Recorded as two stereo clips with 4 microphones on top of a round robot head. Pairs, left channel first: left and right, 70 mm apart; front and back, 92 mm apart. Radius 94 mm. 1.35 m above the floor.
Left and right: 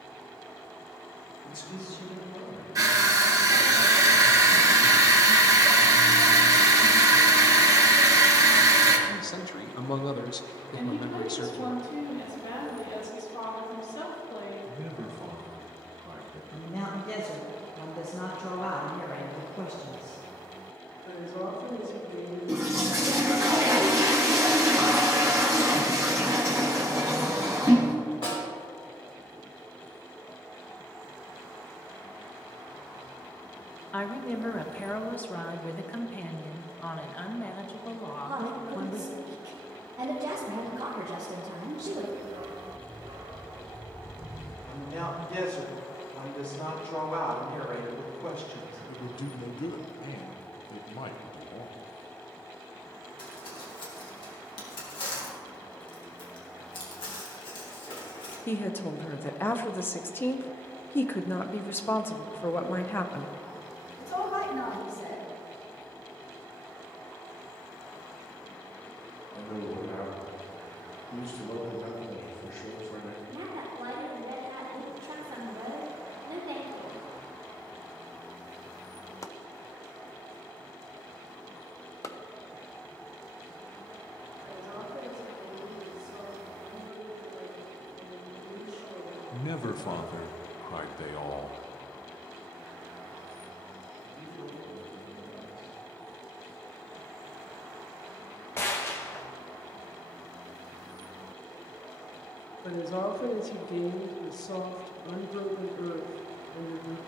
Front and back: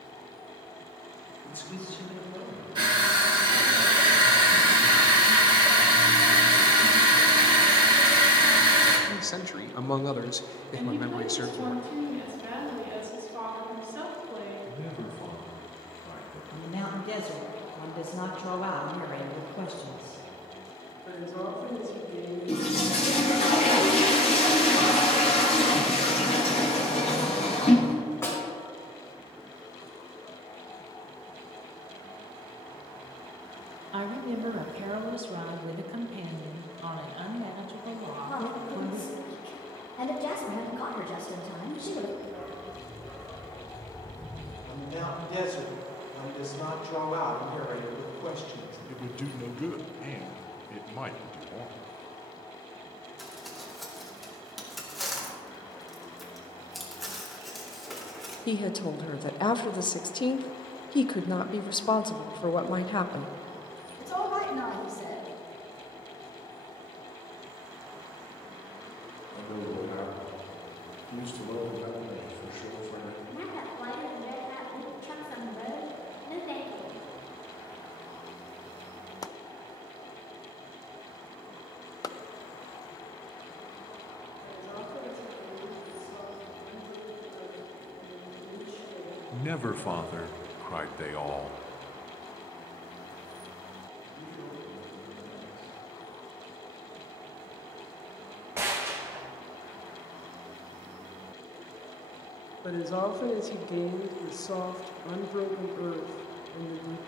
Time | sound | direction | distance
1.4 | a man speaking | 65° left | 2.5 m
2.8 | crushing | 135° right | 1.6 m
9.1 | a man speaking | 55° left | 0.6 m
10.7 | a woman speaking | 115° left | 4.5 m
14.7 | a man speaking | 35° right | 1.3 m
16.5 | a man speaking | 25° left | 1.2 m
21.1 | a woman speaking | 60° left | 3.5 m
22.5 | a toilet flushing | 20° right | 0.8 m
28.2 | a snare drum | 60° left | 3.5 m
33.9 | a woman speaking | 155° left | 1.4 m
38.1 | a woman speaking | 45° right | 1.2 m
42.2 | a dog barking | 85° right | 1.8 m
44.7 | a man speaking | 20° left | 3.5 m
48.9 | a man speaking | 80° left | 0.9 m
53.2 | crumpling | 90° left | 2.5 m
58.5 | a woman speaking | 30° left | 0.7 m
64.0 | a woman speaking | 45° left | 2.5 m
69.3 | a man speaking | 25° left | 1.7 m
73.3 | a woman speaking | 60° right | 4 m
79.2 | chopping | 45° left | 0.6 m
84.4 | a woman speaking | 10° right | 3.5 m
89.3 | a man speaking | 70° left | 0.6 m
94.0 | a man speaking | 5° left | 2.5 m
98.6 | a gunshot | 125° left | 0.6 m
102.6 | a woman speaking | 50° left | 0.7 m